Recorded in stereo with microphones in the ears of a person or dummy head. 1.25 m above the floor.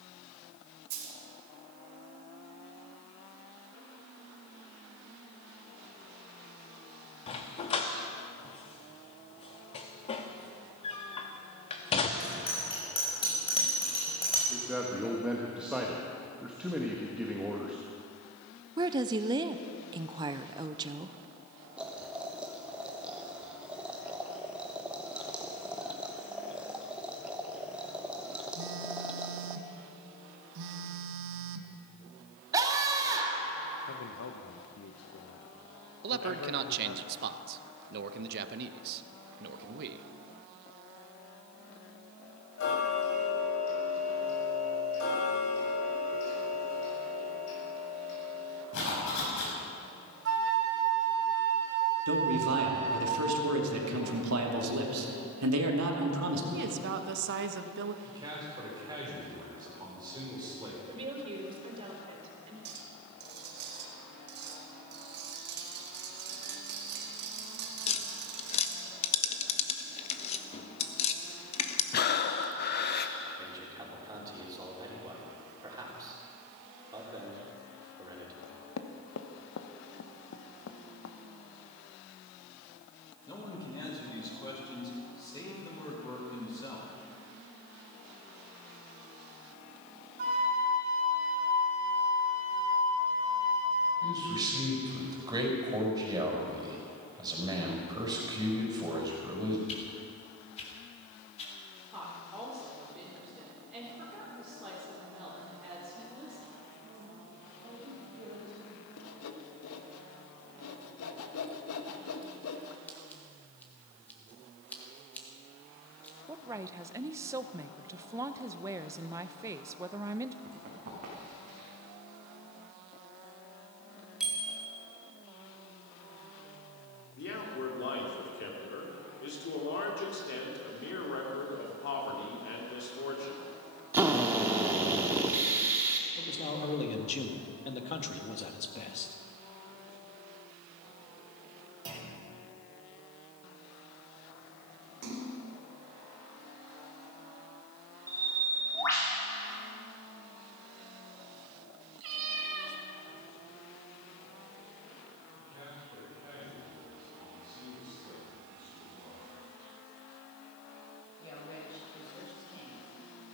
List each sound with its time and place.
0.9 s a dropped coin: 55° right (ahead or behind), 2.5 m
7.3 s a dog barking: 25° left (ahead or behind), 0.8 m
12.2 s a bicycle bell: 25° left (ahead or behind), 5 m
14.5 s a man speaking: 5° right (ahead or behind), 1.3 m
18.8 s a woman speaking: 25° right (ahead or behind), 0.6 m
21.8 s boiling: 10° right (ahead or behind), 1.1 m
28.6 s a phone buzzing: 55° right (ahead or behind), 0.8 m
32.5 s a scream: 15° right (ahead or behind), 2 m
33.9 s a man speaking: 75° left (ahead or behind), 1.1 m
36.0 s a man speaking: 50° right (ahead or behind), 0.9 m
42.6 s ticking: 65° left (ahead or behind), 6 m
48.7 s a zipper: 75° left (ahead or behind), 5.5 m
50.2 s a flute: 65° right (ahead or behind), 3.5 m
52.1 s a man speaking: 85° right, 2.5 m
56.5 s a woman speaking: 65° right (ahead or behind), 1.1 m
58.0 s a man speaking: 25° right (ahead or behind), 4 m
60.9 s a woman speaking: 25° right (ahead or behind), 4 m
62.6 s a clink: 60° right (ahead or behind), 1.9 m
67.9 s tapping: 40° left (ahead or behind), 1.1 m
71.9 s breathing: 45° left (ahead or behind), 0.9 m
73.4 s a man speaking: 15° right (ahead or behind), 4 m
78.4 s knocking: 75° left (ahead or behind), 1.2 m
83.3 s a man speaking: 25° left (ahead or behind), 5.5 m
90.2 s a flute: 55° right (ahead or behind), 4.5 m
94.0 s a man speaking: 15° right (ahead or behind), 4.5 m
99.7 s a whoosh: 35° left (ahead or behind), 3 m
101.9 s a woman speaking: centre (ahead or behind), 3.5 m
106.8 s a woman speaking: 45° right (ahead or behind), 3 m
109.0 s sawing: 90° left, 1.3 m
112.9 s scissors: 10° left (ahead or behind), 1.9 m
116.3 s a woman speaking: 10° right (ahead or behind), 0.6 m
120.5 s running footsteps: 45° right (ahead or behind), 5 m; by 121.7 s 50° right (ahead or behind), 6 m
124.2 s a bicycle bell: 5° right (ahead or behind), 2.5 m
127.1 s a man speaking: 55° left (ahead or behind), 3 m
133.9 s a drill: 10° right (ahead or behind), 1.2 m
136.2 s a man speaking: 40° left (ahead or behind), 1.8 m
141.8 s a clunk: 20° right (ahead or behind), 3.5 m
145.0 s a splash: 65° right (ahead or behind), 3 m
148.1 s a bird: 15° left (ahead or behind), 4 m
152.0 s a cat meowing: 65° right (ahead or behind), 2.5 m
155.3 s a man speaking: 25° right (ahead or behind), 7.5 m
161.2 s a woman speaking: 20° left (ahead or behind), 7 m